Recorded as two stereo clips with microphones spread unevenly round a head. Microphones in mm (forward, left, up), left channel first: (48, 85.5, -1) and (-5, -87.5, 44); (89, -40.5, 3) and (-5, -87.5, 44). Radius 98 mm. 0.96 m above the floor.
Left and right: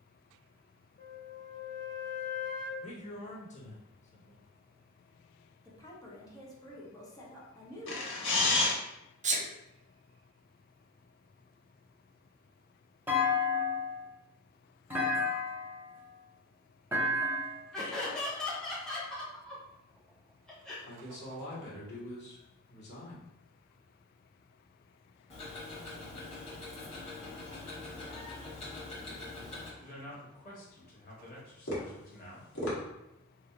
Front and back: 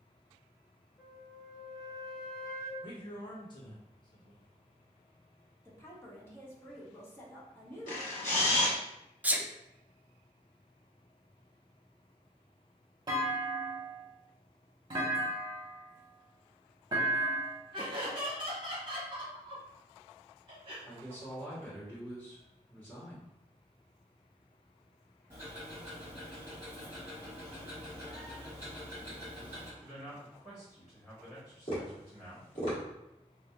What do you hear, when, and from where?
1.0 s a flute: 95° left, 0.6 m
2.8 s a man speaking: 40° left, 1.1 m
5.7 s a woman speaking: 30° left, 1.1 m
7.9 s a camera shutter: 60° left, 1.5 m
9.2 s a sneeze: 60° right, 0.6 m
13.1 s a clunk: 175° right, 0.6 m
17.7 s laughter: 145° left, 0.9 m
20.9 s a woman speaking: 90° left, 1.7 m
25.3 s ticking: 125° left, 1.1 m
29.8 s a man speaking: 115° left, 1.6 m
31.7 s tapping: 80° left, 1.4 m